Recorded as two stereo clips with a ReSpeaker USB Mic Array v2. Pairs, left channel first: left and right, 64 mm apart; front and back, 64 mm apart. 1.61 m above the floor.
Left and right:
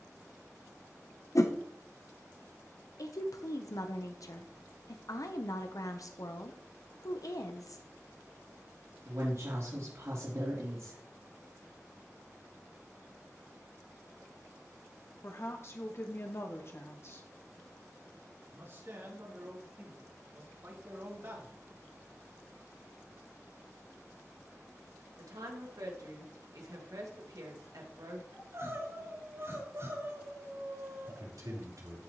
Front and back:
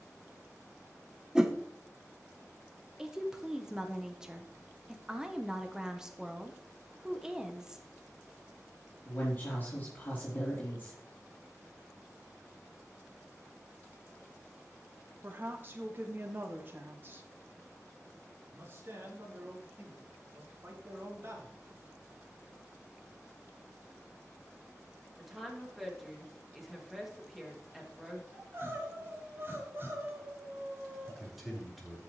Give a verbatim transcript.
If you please, Mother Nature, if I am not a ground squirrel, who is? One jostles possibilities. Perhaps you'll give me another chance. Must stand on their own feet, must fight their own battle. The time of bursary is her first appearance at birth. Continue to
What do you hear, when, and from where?
1.4 s a whoosh: 105° left, 1.0 m
3.0 s a woman speaking: 100° left, 1.0 m
9.1 s a woman speaking: 55° right, 3.5 m
15.2 s a woman speaking: 130° left, 1.7 m
18.5 s a man speaking: 135° right, 3.5 m
25.2 s a woman speaking: 90° right, 2.5 m
28.3 s crying: 125° right, 6.5 m
31.1 s a man speaking: 90° right, 4.5 m